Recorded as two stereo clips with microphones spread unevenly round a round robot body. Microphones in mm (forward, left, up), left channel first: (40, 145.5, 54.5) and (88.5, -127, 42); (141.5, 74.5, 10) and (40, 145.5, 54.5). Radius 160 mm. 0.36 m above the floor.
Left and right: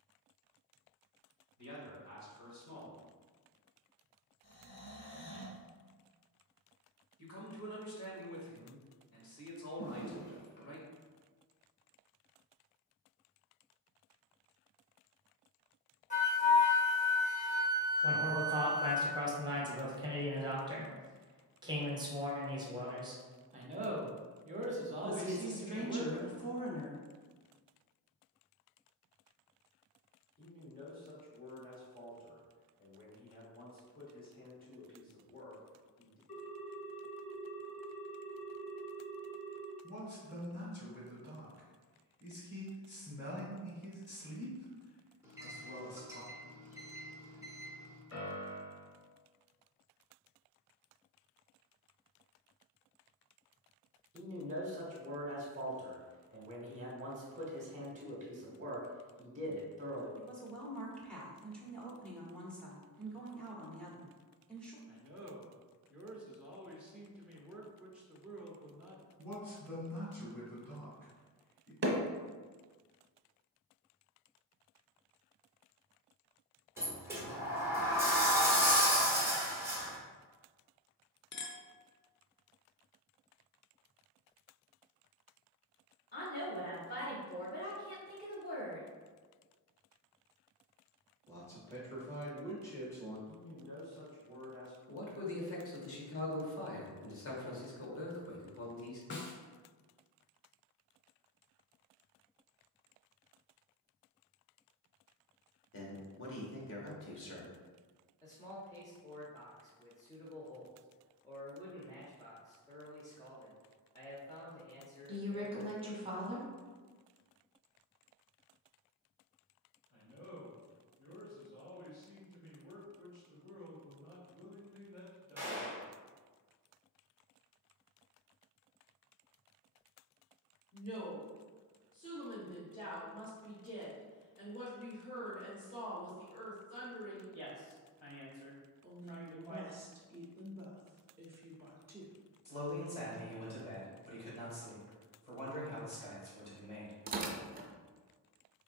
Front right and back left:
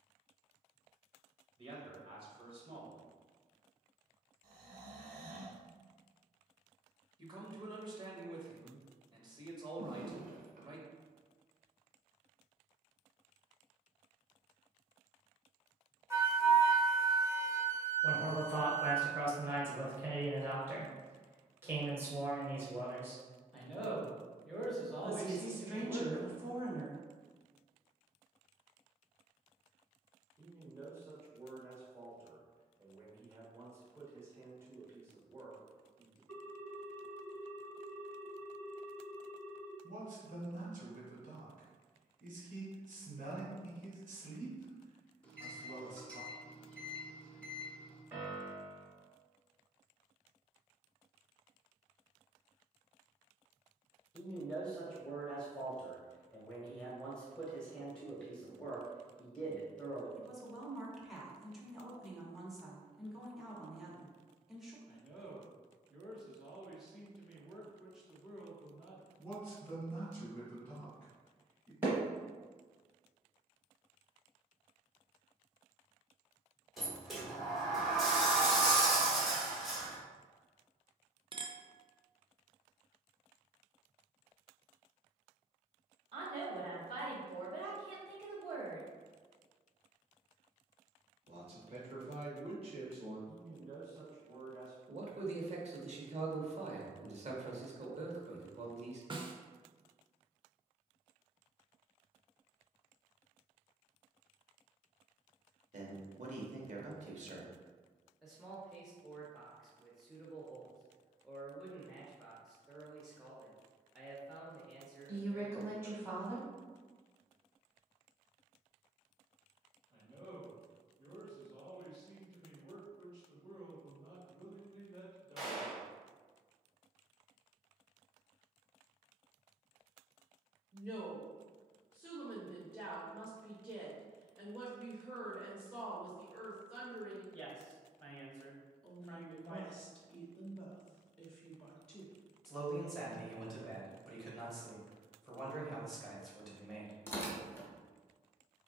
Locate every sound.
1.6 s a man speaking: 90° left, 1.9 m
4.4 s snoring: 165° left, 0.8 m
7.2 s a man speaking: 80° left, 1.6 m
9.8 s a drawer: 150° left, 0.7 m
16.1 s a flute: 60° left, 1.0 m
18.0 s a man speaking: 115° right, 0.9 m
23.5 s a man speaking: 80° right, 1.0 m
25.0 s a woman speaking: 50° left, 1.3 m
30.4 s a man speaking: 60° left, 1.4 m
36.3 s a ringtone: 30° left, 1.4 m
39.8 s a man speaking: 140° left, 1.6 m
45.2 s a microwave: 15° right, 1.2 m
48.1 s a piano: 65° left, 1.8 m
54.1 s a man speaking: 65° right, 1.2 m
60.2 s a woman speaking: 10° left, 1.1 m
64.9 s a man speaking: 10° right, 1.0 m
69.2 s a man speaking: 15° left, 1.7 m
71.8 s hammering: 125° right, 0.6 m
76.8 s a sliding door: 25° right, 1.3 m
81.3 s a clink: 85° left, 0.6 m
86.1 s a woman speaking: 110° left, 1.5 m
91.3 s a man speaking: 175° left, 0.9 m
93.3 s a man speaking: 165° left, 1.9 m
94.9 s a man speaking: 115° left, 1.2 m
99.1 s a snare drum: 85° left, 0.7 m
105.7 s a man speaking: 125° left, 1.1 m
108.2 s a man speaking: 25° left, 0.9 m
115.1 s a woman speaking: 120° right, 1.0 m
119.9 s a man speaking: 80° left, 1.7 m
125.4 s a gunshot: 20° right, 1.5 m
130.7 s a woman speaking: 45° left, 1.3 m
137.3 s a man speaking: 35° left, 1.7 m
138.8 s a woman speaking: 15° right, 0.9 m
142.4 s a man speaking: 35° left, 2.0 m
147.1 s tearing paper: 50° right, 0.7 m